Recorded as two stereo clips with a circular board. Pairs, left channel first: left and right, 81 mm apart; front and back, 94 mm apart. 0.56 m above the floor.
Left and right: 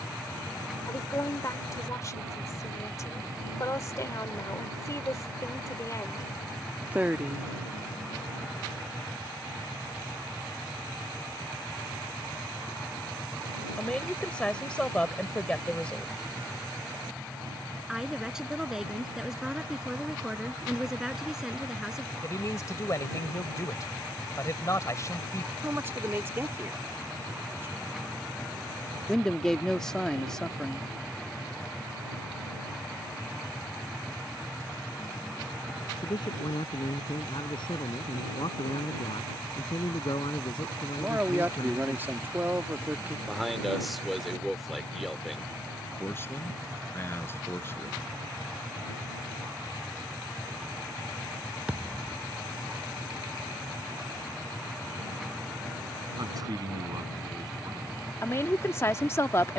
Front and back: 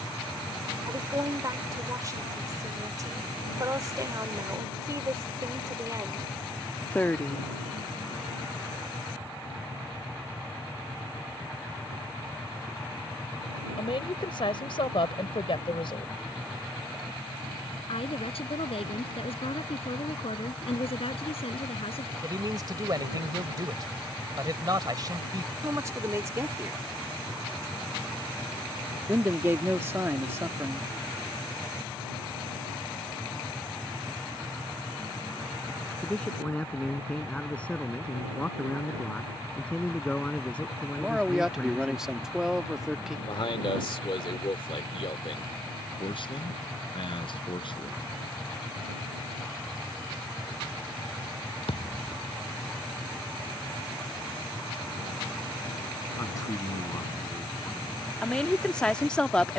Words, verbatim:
I was going back to Washington, Senorita, but I'll stay on now and see this thing to the end. Thirty. A man who can size himself up and forget the result. I, the wretched little vagrant that was brought up before the recorder and was about to be sent to the house of... If he means to do anything, he'll do it. But if not, I shan't be... How much do the mates get here? Wyndham gave no sign of suffering. The bishop one afternoon came out of the settlement and walked around the block, intending to go on a visit to one Tomorrow of his we ought to be running some twelve or thirteen... Behind us was a wolf-like yelping. Hoarsely? I asked hoarsely. I'm treating you like an old friend. A man who can size himself up and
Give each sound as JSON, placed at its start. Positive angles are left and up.
{"t": 0.9, "sound": "a woman speaking", "azimuth_deg": 135}
{"t": 6.9, "sound": "a woman speaking", "azimuth_deg": -45}
{"t": 13.8, "sound": "a woman speaking", "azimuth_deg": 15}
{"t": 17.9, "sound": "a woman speaking", "azimuth_deg": -5}
{"t": 22.2, "sound": "a man speaking", "azimuth_deg": 135}
{"t": 25.6, "sound": "a man speaking", "azimuth_deg": -135}
{"t": 29.1, "sound": "a man speaking", "azimuth_deg": 160}
{"t": 36.0, "sound": "a man speaking", "azimuth_deg": 80}
{"t": 41.0, "sound": "a man speaking", "azimuth_deg": -105}
{"t": 43.3, "sound": "a man speaking", "azimuth_deg": 0}
{"t": 46.0, "sound": "a man speaking", "azimuth_deg": 30}
{"t": 51.7, "sound": "a thud", "azimuth_deg": -15}
{"t": 56.2, "sound": "a man speaking", "azimuth_deg": -55}
{"t": 58.2, "sound": "a woman speaking", "azimuth_deg": 70}